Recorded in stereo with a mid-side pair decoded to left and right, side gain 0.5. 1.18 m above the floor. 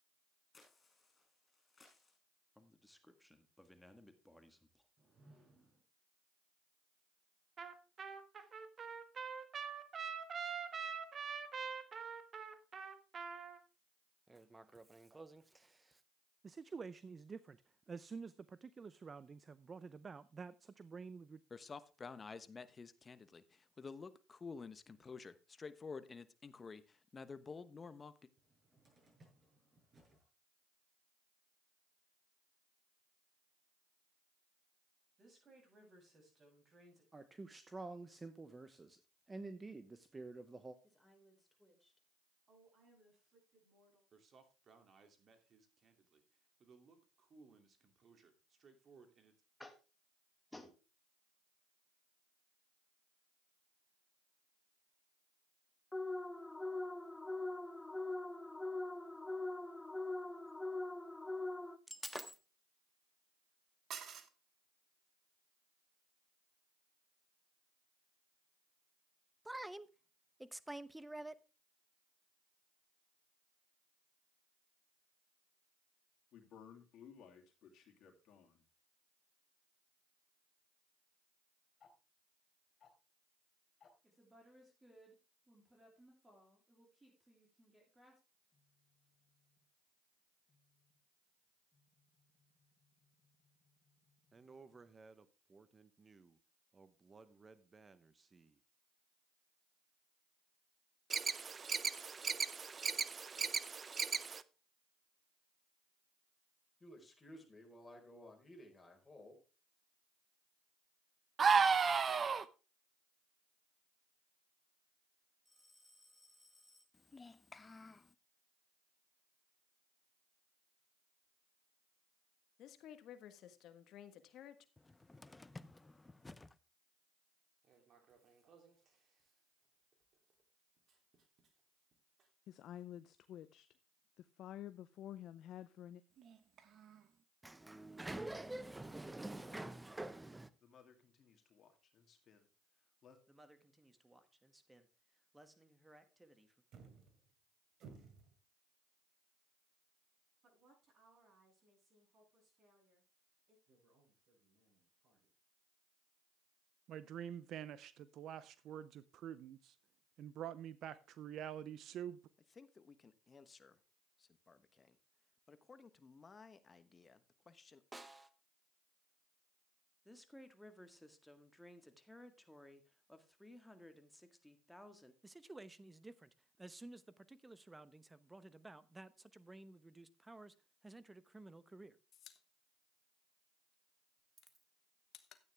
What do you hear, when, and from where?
0.5 s footsteps: 35° left, 5 m
2.5 s a man speaking: 10° left, 1.6 m
5.0 s a whoosh: 40° right, 5 m
7.6 s a trumpet: 40° right, 1.5 m
14.3 s writing: 15° right, 0.8 m
16.4 s a man speaking: 30° right, 0.5 m
21.5 s a man speaking: 30° left, 1.0 m
28.4 s a cupboard door: 30° right, 7 m
35.2 s a woman speaking: 35° right, 8 m
37.1 s a man speaking: 20° right, 1.0 m
40.8 s a woman speaking: 10° left, 5 m
42.5 s a woman speaking: 45° right, 8 m
44.1 s a man speaking: 45° right, 2.5 m
49.6 s tapping: 10° left, 1.8 m
55.9 s an alarm: 15° left, 0.8 m
61.9 s breaking glass: straight ahead, 1.2 m
63.9 s dishes clattering: 55° right, 1.3 m
69.5 s a woman speaking: 5° right, 0.8 m
76.3 s a man speaking: 65° left, 2.5 m
81.8 s ticking: 45° left, 4 m
84.0 s a woman speaking: 10° right, 3.5 m
88.3 s a phone buzzing: 15° left, 5.5 m
94.3 s a man speaking: 25° right, 0.9 m
101.1 s an alarm: 30° right, 0.6 m
106.8 s a man speaking: 20° left, 4.5 m
111.4 s a scream: 35° right, 0.6 m
115.5 s a bell: straight ahead, 3 m
116.9 s a child speaking: 25° left, 0.5 m
122.6 s a woman speaking: 65° left, 1.4 m
124.8 s a cupboard door: 15° left, 0.6 m
127.6 s writing: 50° right, 3 m
132.5 s a woman speaking: 65° left, 0.5 m
136.1 s a child speaking: 55° right, 1.1 m
137.4 s a sliding door: 10° right, 0.7 m
140.6 s a man speaking: 50° left, 2.5 m
143.3 s a man speaking: 10° right, 2.0 m
146.7 s a thud: 60° right, 2.5 m
150.4 s a woman speaking: 45° right, 9.5 m
153.7 s a man speaking: 50° right, 10 m
156.9 s a man speaking: 65° right, 0.6 m
162.4 s a man speaking: 35° left, 1.2 m
167.9 s a snare drum: 10° right, 1.2 m
170.1 s a woman speaking: 10° left, 1.9 m
175.2 s a man speaking: 15° right, 0.9 m
182.1 s a pop: 60° left, 1.2 m
184.4 s a dropped coin: 15° right, 1.5 m